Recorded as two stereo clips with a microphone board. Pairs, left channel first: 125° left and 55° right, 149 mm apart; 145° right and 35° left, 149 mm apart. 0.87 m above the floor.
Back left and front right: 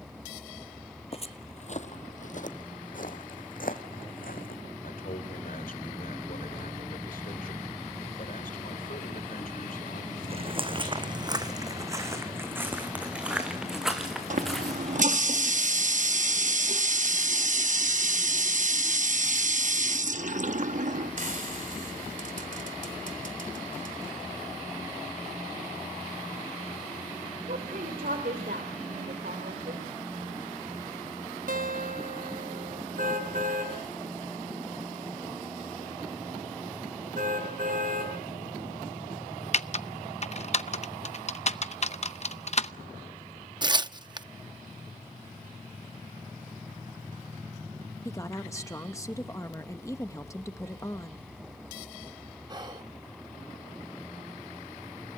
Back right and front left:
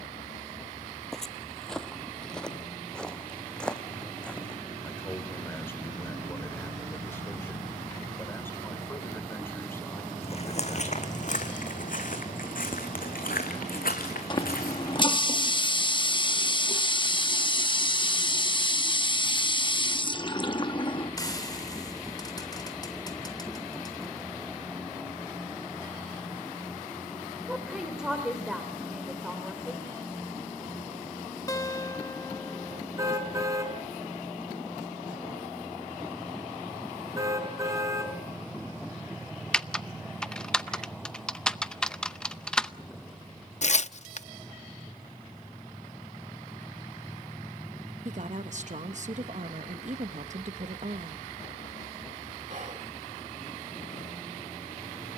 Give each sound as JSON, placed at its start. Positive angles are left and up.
{"t": 1.1, "sound": "footsteps", "azimuth_deg": 130, "distance_m": 1.1}
{"t": 4.8, "sound": "a man speaking", "azimuth_deg": 140, "distance_m": 4.0}
{"t": 10.2, "sound": "footsteps", "azimuth_deg": -100, "distance_m": 3.0}
{"t": 14.3, "sound": "a running tap", "azimuth_deg": -90, "distance_m": 0.8}
{"t": 21.2, "sound": "frying", "azimuth_deg": -80, "distance_m": 3.5}
{"t": 27.5, "sound": "a woman speaking", "azimuth_deg": -50, "distance_m": 3.5}
{"t": 31.5, "sound": "a guitar", "azimuth_deg": -80, "distance_m": 0.8}
{"t": 33.0, "sound": "a car horn", "azimuth_deg": -35, "distance_m": 5.5}
{"t": 39.5, "sound": "typing on a keyboard", "azimuth_deg": 130, "distance_m": 0.7}
{"t": 43.6, "sound": "tearing paper", "azimuth_deg": -115, "distance_m": 0.5}
{"t": 48.0, "sound": "a woman speaking", "azimuth_deg": 60, "distance_m": 0.9}
{"t": 52.5, "sound": "whispering", "azimuth_deg": 5, "distance_m": 2.5}